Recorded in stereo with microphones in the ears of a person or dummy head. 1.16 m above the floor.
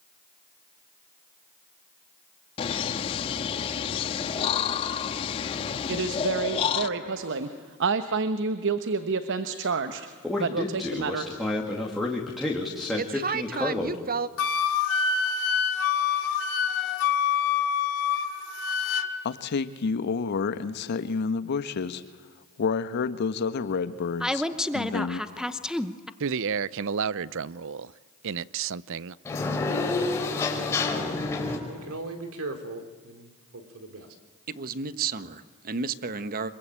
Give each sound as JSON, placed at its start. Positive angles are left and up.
{"t": 2.6, "sound": "laughter", "side_deg": 35, "distance_m": 1.9}
{"t": 5.9, "sound": "a woman speaking", "side_deg": -70, "distance_m": 1.1}
{"t": 10.2, "sound": "a man speaking", "side_deg": 0, "distance_m": 2.5}
{"t": 13.0, "sound": "a woman speaking", "side_deg": -40, "distance_m": 0.7}
{"t": 14.4, "sound": "a flute", "side_deg": 75, "distance_m": 1.9}
{"t": 19.2, "sound": "a man speaking", "side_deg": 60, "distance_m": 1.2}
{"t": 24.2, "sound": "a woman speaking", "side_deg": 0, "distance_m": 0.9}
{"t": 26.2, "sound": "a man speaking", "side_deg": -70, "distance_m": 0.6}
{"t": 29.2, "sound": "a sliding door", "side_deg": 15, "distance_m": 4.5}
{"t": 31.7, "sound": "a man speaking", "side_deg": -80, "distance_m": 4.0}
{"t": 34.5, "sound": "a man speaking", "side_deg": -50, "distance_m": 1.2}